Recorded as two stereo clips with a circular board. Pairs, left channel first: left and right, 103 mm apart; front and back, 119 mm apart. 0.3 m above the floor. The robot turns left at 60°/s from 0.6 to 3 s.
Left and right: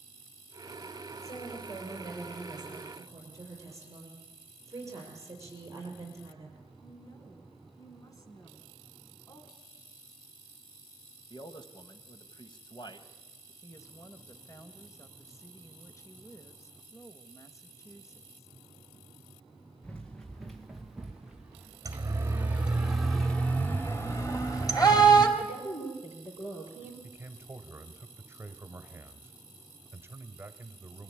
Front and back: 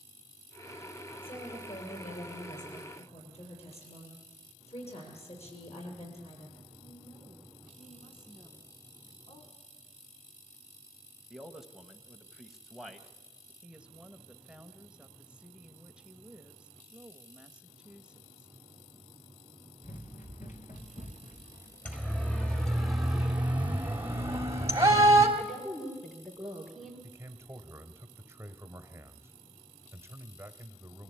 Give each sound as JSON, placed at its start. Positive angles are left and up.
{"t": 1.2, "sound": "a woman speaking", "azimuth_deg": 75, "distance_m": 6.5}
{"t": 6.8, "sound": "a woman speaking", "azimuth_deg": 35, "distance_m": 3.0}
{"t": 11.3, "sound": "a man speaking", "azimuth_deg": 95, "distance_m": 1.6}
{"t": 13.6, "sound": "a woman speaking", "azimuth_deg": 105, "distance_m": 1.2}
{"t": 19.8, "sound": "running footsteps", "azimuth_deg": 10, "distance_m": 2.5}
{"t": 21.9, "sound": "a siren", "azimuth_deg": -60, "distance_m": 2.0}
{"t": 25.4, "sound": "a woman speaking", "azimuth_deg": 85, "distance_m": 5.5}
{"t": 27.0, "sound": "a man speaking", "azimuth_deg": -135, "distance_m": 1.2}